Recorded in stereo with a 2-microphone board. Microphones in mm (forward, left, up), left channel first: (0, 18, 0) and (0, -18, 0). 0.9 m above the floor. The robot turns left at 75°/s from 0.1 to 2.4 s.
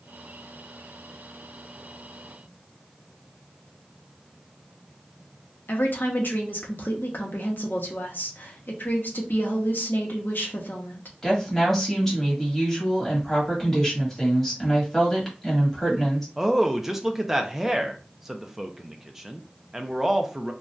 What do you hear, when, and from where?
5.7 s a woman speaking: 70° left (ahead or behind), 0.9 m
11.2 s a woman speaking: 5° left (ahead or behind), 1.3 m
16.4 s a man speaking: 10° right (ahead or behind), 0.5 m